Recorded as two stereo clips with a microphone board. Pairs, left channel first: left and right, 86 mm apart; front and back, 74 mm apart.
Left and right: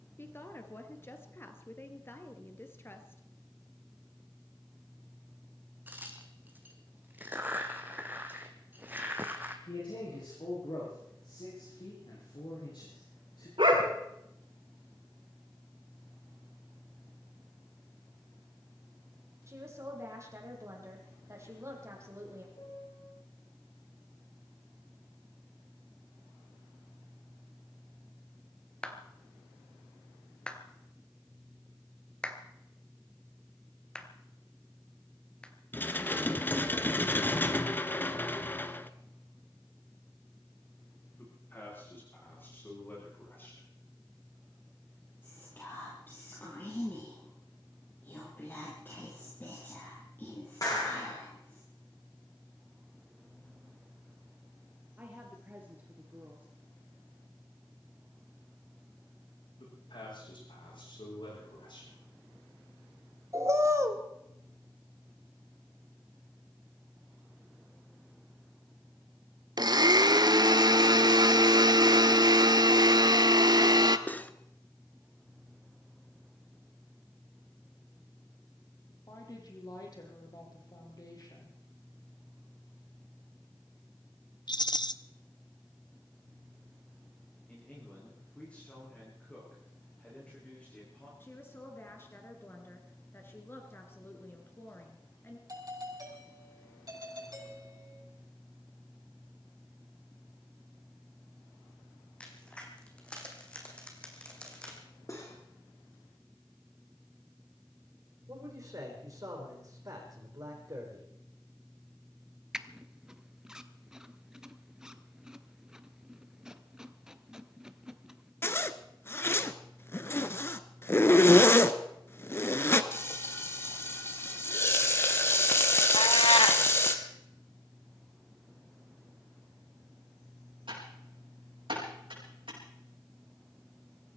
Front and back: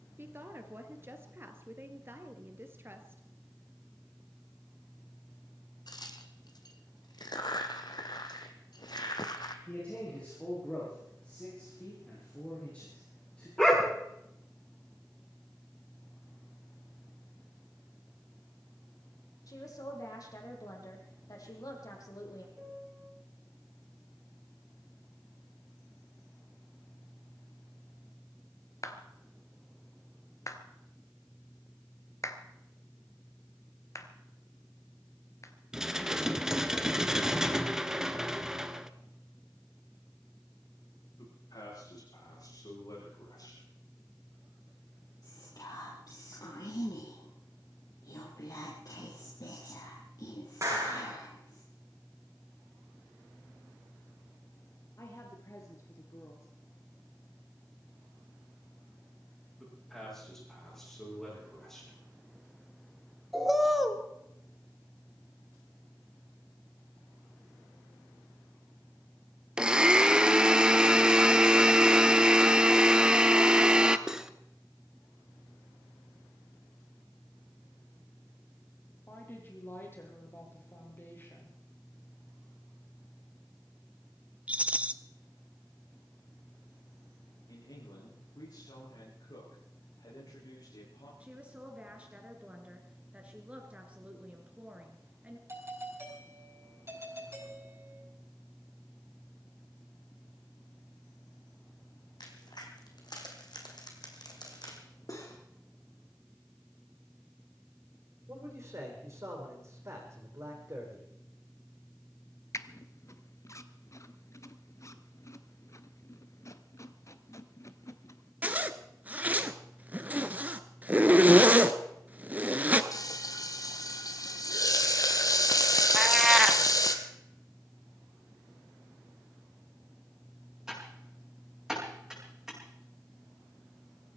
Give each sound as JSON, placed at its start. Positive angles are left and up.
{"t": 0.2, "sound": "a woman speaking", "azimuth_deg": 140, "distance_m": 1.7}
{"t": 5.9, "sound": "a crack", "azimuth_deg": -20, "distance_m": 1.5}
{"t": 9.7, "sound": "a man speaking", "azimuth_deg": 70, "distance_m": 6.0}
{"t": 13.6, "sound": "a dog barking", "azimuth_deg": -80, "distance_m": 7.5}
{"t": 19.5, "sound": "a woman speaking", "azimuth_deg": -35, "distance_m": 4.5}
{"t": 22.6, "sound": "a piano", "azimuth_deg": 100, "distance_m": 6.5}
{"t": 28.8, "sound": "a clap", "azimuth_deg": 15, "distance_m": 1.3}
{"t": 35.7, "sound": "dishes clattering", "azimuth_deg": 110, "distance_m": 0.8}
{"t": 41.2, "sound": "a man speaking", "azimuth_deg": 25, "distance_m": 8.0}
{"t": 45.2, "sound": "whispering", "azimuth_deg": 25, "distance_m": 4.0}
{"t": 50.6, "sound": "a clap", "azimuth_deg": 135, "distance_m": 7.5}
{"t": 55.0, "sound": "a woman speaking", "azimuth_deg": -30, "distance_m": 1.9}
{"t": 59.6, "sound": "a man speaking", "azimuth_deg": 85, "distance_m": 8.5}
{"t": 63.3, "sound": "a bird", "azimuth_deg": -95, "distance_m": 1.3}
{"t": 69.6, "sound": "a blender", "azimuth_deg": -105, "distance_m": 0.7}
{"t": 74.1, "sound": "cutlery clinking", "azimuth_deg": 115, "distance_m": 0.8}
{"t": 78.9, "sound": "a woman speaking", "azimuth_deg": 55, "distance_m": 4.5}
{"t": 84.5, "sound": "a rattle", "azimuth_deg": 110, "distance_m": 0.6}
{"t": 87.5, "sound": "a man speaking", "azimuth_deg": 15, "distance_m": 7.0}
{"t": 91.2, "sound": "a woman speaking", "azimuth_deg": 125, "distance_m": 1.8}
{"t": 95.5, "sound": "a doorbell", "azimuth_deg": -130, "distance_m": 5.0}
{"t": 102.2, "sound": "a crack", "azimuth_deg": 15, "distance_m": 3.0}
{"t": 105.1, "sound": "cutlery clinking", "azimuth_deg": 40, "distance_m": 3.5}
{"t": 108.3, "sound": "a man speaking", "azimuth_deg": -135, "distance_m": 4.5}
{"t": 112.5, "sound": "a squeak", "azimuth_deg": -10, "distance_m": 0.8}
{"t": 118.4, "sound": "a zipper", "azimuth_deg": 130, "distance_m": 0.8}
{"t": 122.9, "sound": "frying", "azimuth_deg": 30, "distance_m": 1.3}
{"t": 126.0, "sound": "a cat meowing", "azimuth_deg": 95, "distance_m": 1.5}
{"t": 130.7, "sound": "typing on a keyboard", "azimuth_deg": -95, "distance_m": 6.0}